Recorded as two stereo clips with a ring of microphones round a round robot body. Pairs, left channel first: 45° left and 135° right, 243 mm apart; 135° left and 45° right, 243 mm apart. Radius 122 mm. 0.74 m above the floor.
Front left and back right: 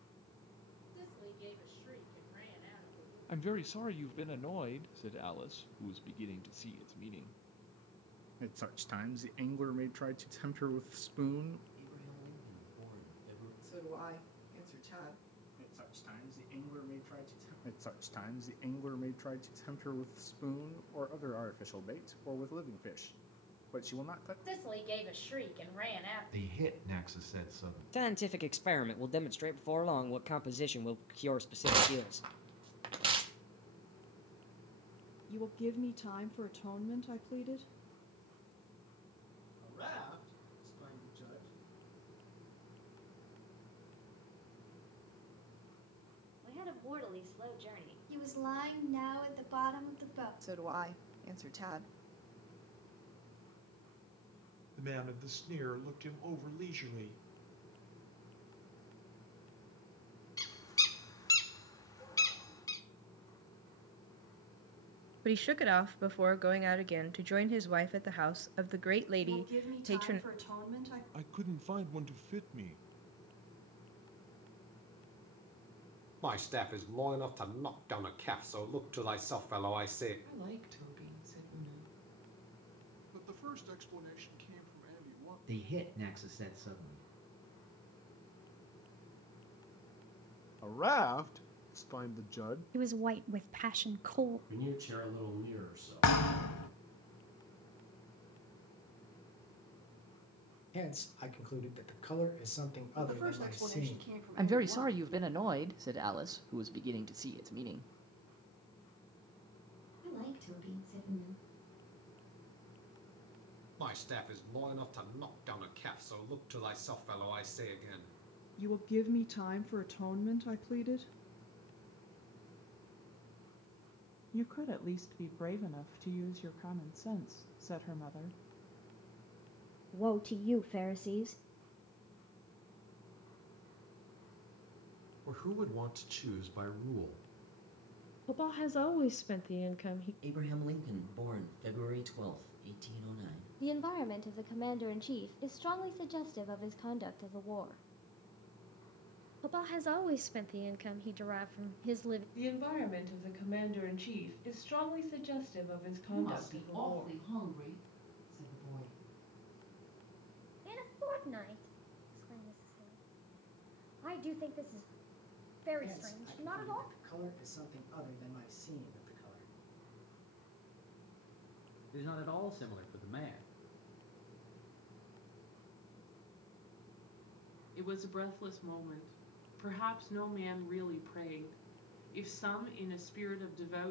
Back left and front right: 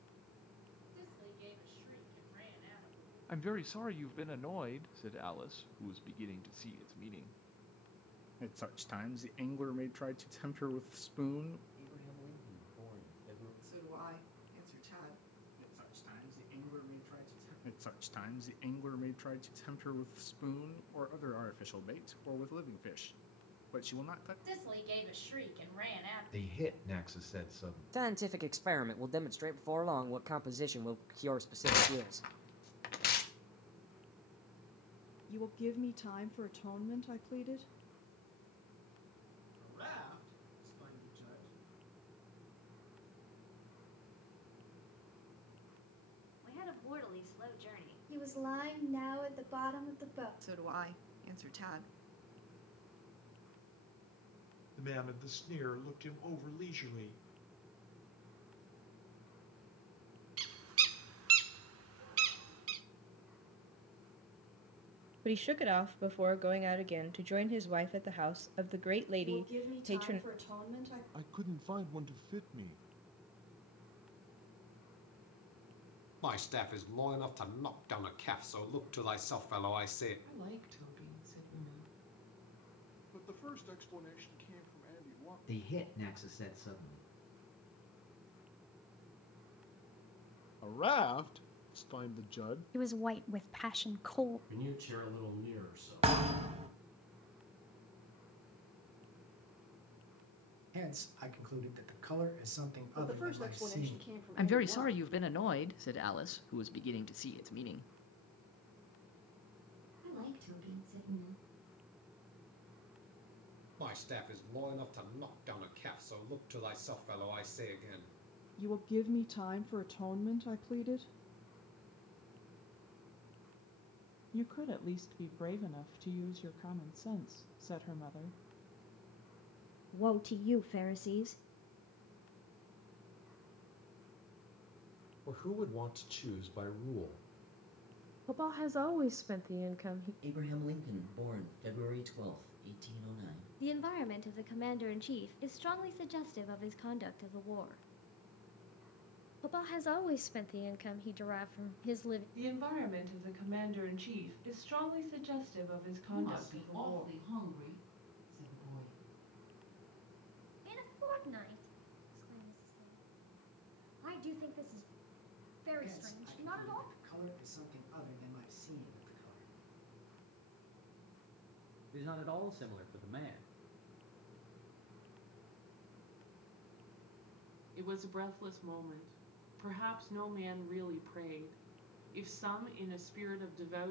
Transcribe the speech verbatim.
Cicely gave a shriek and ran out. "I'm very sorry you've been annoyed," said Alice, who was beginning to see its meaning. At such times, the angler may try to tempt her with a spoon. Abraham Lincoln, born February. So do I, answered Chad. At such times, the angler may try to tempt. At such times, the angler may try to tempt her with a spoon or other artificial bait, or with living fish, but she will not touch. Cicely gave a shriek and ran out. They hit, Naxos said suddenly. Scientific experiment will demonstrate before long what composition will cure specific ills. You will give me time for atonement, I pleaded. A raft? Exclaimed the judge. We had a mortally slow journey. He was lying now at the bottom of the boat. So do I, answered Tad. The man of the sneer looked him over leisurely. But he shook it off before going out again to join his wife at the house of the great lady. You will give me time patron- for atonement? I-, I couldn't find one to fit me. My staff is long enough to knock down a calf, so look to thyself, fellow, I say. I like Toby, said Una. But the first explanation came from Andy Watson. They hit, Naxos said suddenly. A raft? Exclaimed the judge. He was white with passion cold. Bring your chair a little nearer, so. Hence, I concluded that the color is something other than my seeing. I'm very sorry you've been annoyed, said Alice, who was beginning to see its meaning. I like Toby, said Una. My staff is long enough to knock down a calf, so look to thyself, fellow, I say again. You will give me time for atonement, I pleaded. You could at least be brave enough to use your common sense, said her mother. Woe to you, Pharisees. Or who would want to choose by rule? Papa has always spent the income he... Abraham Lincoln, born February twelfth, eighteen oh nine. The environment of the commander-in-chief is strongly suggestive of his conduct of the war. Papa has always spent the income he derived from his living. The environment of the commander-in-chief is strongly suggestive of his conduct of the war. You must be awfully hungry, said the boy. In a fortnight, exclaimed Missus Hill. I do think this is very yes, strange. I Not at all. That the color is something other than my seeing of the color. It is not at all similar for the man. It was a breathless moment. Perhaps no man really prayed. If some, in a spirit of devout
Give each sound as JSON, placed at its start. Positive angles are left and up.
{"t": 0.9, "sound": "a woman speaking", "azimuth_deg": -30, "distance_m": 10.0}
{"t": 3.3, "sound": "a man speaking", "azimuth_deg": 55, "distance_m": 0.5}
{"t": 8.4, "sound": "a man speaking", "azimuth_deg": -135, "distance_m": 0.5}
{"t": 11.8, "sound": "a man speaking", "azimuth_deg": -125, "distance_m": 3.5}
{"t": 13.6, "sound": "a woman speaking", "azimuth_deg": -35, "distance_m": 9.0}
{"t": 15.6, "sound": "a man speaking", "azimuth_deg": -45, "distance_m": 8.0}
{"t": 17.6, "sound": "a man speaking", "azimuth_deg": 120, "distance_m": 0.8}
{"t": 24.4, "sound": "a woman speaking", "azimuth_deg": -40, "distance_m": 4.0}
{"t": 26.3, "sound": "a man speaking", "azimuth_deg": -135, "distance_m": 2.0}
{"t": 27.9, "sound": "a man speaking", "azimuth_deg": 15, "distance_m": 0.5}
{"t": 31.6, "sound": "tearing paper", "azimuth_deg": 165, "distance_m": 1.4}
{"t": 35.3, "sound": "a woman speaking", "azimuth_deg": 95, "distance_m": 0.7}
{"t": 39.6, "sound": "a man speaking", "azimuth_deg": -30, "distance_m": 9.0}
{"t": 46.4, "sound": "a woman speaking", "azimuth_deg": 160, "distance_m": 2.5}
{"t": 48.1, "sound": "a woman speaking", "azimuth_deg": -125, "distance_m": 3.5}
{"t": 50.4, "sound": "a woman speaking", "azimuth_deg": -60, "distance_m": 0.8}
{"t": 54.8, "sound": "a man speaking", "azimuth_deg": 175, "distance_m": 2.0}
{"t": 60.4, "sound": "a bird", "azimuth_deg": -30, "distance_m": 0.9}
{"t": 65.2, "sound": "a woman speaking", "azimuth_deg": -105, "distance_m": 0.6}
{"t": 69.2, "sound": "a woman speaking", "azimuth_deg": -110, "distance_m": 4.0}
{"t": 71.1, "sound": "a man speaking", "azimuth_deg": -100, "distance_m": 0.5}
{"t": 76.2, "sound": "a man speaking", "azimuth_deg": 145, "distance_m": 1.7}
{"t": 80.2, "sound": "a woman speaking", "azimuth_deg": -90, "distance_m": 4.0}
{"t": 83.1, "sound": "a woman speaking", "azimuth_deg": -145, "distance_m": 1.8}
{"t": 85.5, "sound": "a man speaking", "azimuth_deg": 180, "distance_m": 2.5}
{"t": 90.6, "sound": "a man speaking", "azimuth_deg": 105, "distance_m": 0.6}
{"t": 92.7, "sound": "a woman speaking", "azimuth_deg": -135, "distance_m": 0.6}
{"t": 94.5, "sound": "a man speaking", "azimuth_deg": -60, "distance_m": 4.5}
{"t": 96.0, "sound": "a thud", "azimuth_deg": 20, "distance_m": 1.4}
{"t": 100.7, "sound": "a man speaking", "azimuth_deg": -20, "distance_m": 2.0}
{"t": 103.0, "sound": "a woman speaking", "azimuth_deg": -130, "distance_m": 1.9}
{"t": 104.4, "sound": "a man speaking", "azimuth_deg": 155, "distance_m": 0.7}
{"t": 110.0, "sound": "a woman speaking", "azimuth_deg": -20, "distance_m": 7.5}
{"t": 113.8, "sound": "a man speaking", "azimuth_deg": -100, "distance_m": 3.0}
{"t": 118.6, "sound": "a woman speaking", "azimuth_deg": 70, "distance_m": 0.6}
{"t": 124.3, "sound": "a woman speaking", "azimuth_deg": 100, "distance_m": 0.8}
{"t": 129.9, "sound": "a woman speaking", "azimuth_deg": 130, "distance_m": 0.6}
{"t": 135.3, "sound": "a man speaking", "azimuth_deg": -155, "distance_m": 2.5}
{"t": 138.3, "sound": "a woman speaking", "azimuth_deg": 20, "distance_m": 0.6}
{"t": 140.2, "sound": "a man speaking", "azimuth_deg": -95, "distance_m": 3.0}
{"t": 143.6, "sound": "a woman speaking", "azimuth_deg": 115, "distance_m": 1.0}
{"t": 149.4, "sound": "a woman speaking", "azimuth_deg": 180, "distance_m": 0.6}
{"t": 152.3, "sound": "a woman speaking", "azimuth_deg": -10, "distance_m": 3.0}
{"t": 156.1, "sound": "a woman speaking", "azimuth_deg": -45, "distance_m": 7.0}
{"t": 160.7, "sound": "a woman speaking", "azimuth_deg": -55, "distance_m": 1.5}
{"t": 165.8, "sound": "a man speaking", "azimuth_deg": -30, "distance_m": 8.0}
{"t": 171.9, "sound": "a man speaking", "azimuth_deg": 0, "distance_m": 1.3}
{"t": 177.8, "sound": "a woman speaking", "azimuth_deg": 5, "distance_m": 2.0}